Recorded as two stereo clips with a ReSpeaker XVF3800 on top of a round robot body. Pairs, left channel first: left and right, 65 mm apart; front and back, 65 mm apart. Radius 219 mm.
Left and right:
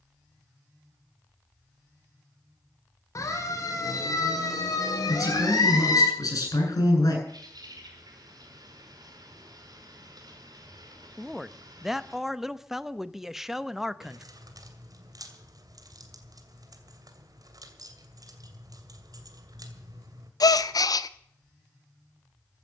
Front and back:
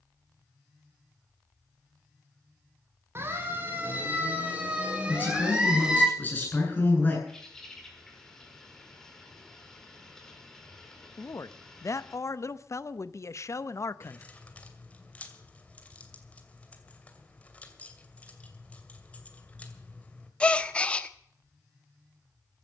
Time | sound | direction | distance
3.1 | a siren | 125° left | 3.5 m
5.1 | a man speaking | 65° left | 10 m
7.3 | a bird | 85° right | 5.5 m
11.2 | a man speaking | 10° right | 1.0 m
14.0 | keys jangling | 70° right | 2.5 m
20.4 | a gasp | 75° left | 1.0 m